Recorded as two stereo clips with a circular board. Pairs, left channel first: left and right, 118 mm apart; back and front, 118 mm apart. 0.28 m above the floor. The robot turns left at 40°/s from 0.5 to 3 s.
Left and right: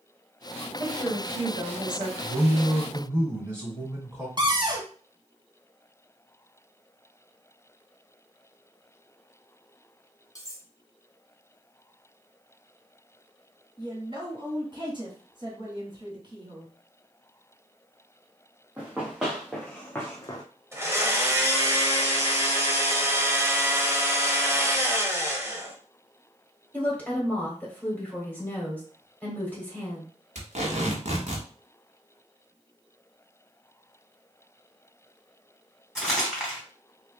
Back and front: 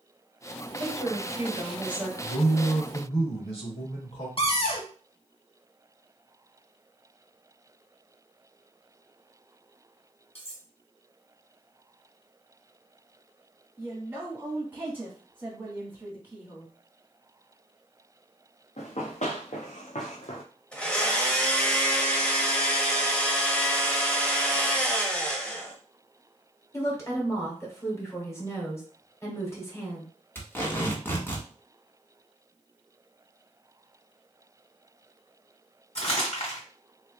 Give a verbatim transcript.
What you're thinking is that the ruler of the moon is a woman called... You low old caitiff, said William through the keyhole. He looked at a moth that flew before his nose and moved his hand.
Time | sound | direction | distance
0.8 | a woman speaking | 25° right | 1.9 m
2.2 | a man speaking | 130° right | 1.9 m
4.4 | a cupboard door | 140° right | 0.7 m
10.3 | cutlery clinking | 150° left | 1.6 m
13.8 | a woman speaking | 65° right | 1.9 m
18.8 | running footsteps | 170° right | 1.4 m
20.7 | a blender | 115° right | 0.9 m
26.7 | a woman speaking | 150° left | 1.5 m
30.4 | tape being pulled | 105° right | 1.2 m
36.0 | crumpling | 175° right | 2.5 m